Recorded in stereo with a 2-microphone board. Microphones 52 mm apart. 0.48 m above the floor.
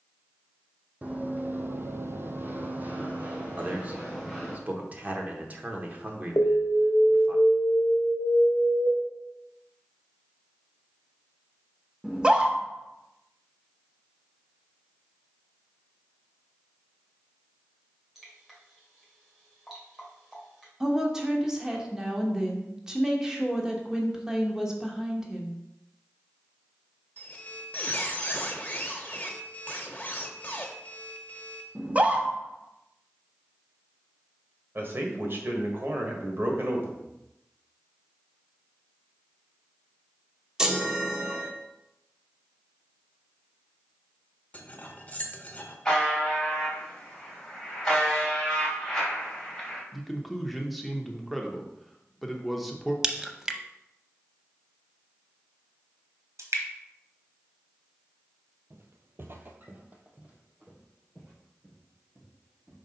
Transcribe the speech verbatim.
Others spoke of tattered and eternally hungry men who fought. Howell turned his head now and then to make sure that Gwynplaine was behind him. A safe which stood in the corner had been broken open. The conclusion seemed incredible, but it was supported.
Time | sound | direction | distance
1.0 | running footsteps | 30° right (ahead or behind) | 0.9 m
3.6 | a man speaking | 30° right (ahead or behind) | 1.0 m
6.4 | an alarm | 45° left (ahead or behind) | 1.1 m
12.0 | a scream | 20° right (ahead or behind) | 1.0 m
18.1 | dripping | 5° right (ahead or behind) | 1.9 m
20.8 | a woman speaking | 15° right (ahead or behind) | 1.0 m
27.2 | a squeak | 35° left (ahead or behind) | 0.9 m
31.8 | a scream | 30° right (ahead or behind) | 1.0 m
34.8 | a man speaking | 45° right (ahead or behind) | 1.6 m
40.6 | a chime | 10° right (ahead or behind) | 0.9 m
44.5 | cutlery clinking | 30° left (ahead or behind) | 0.8 m
45.9 | a buzzer | 15° left (ahead or behind) | 2.5 m
49.9 | a man speaking | centre (ahead or behind) | 0.8 m
53.0 | a crack | 10° right (ahead or behind) | 0.6 m
56.4 | dripping | 80° right | 1.3 m
58.7 | footsteps | 50° right (ahead or behind) | 0.7 m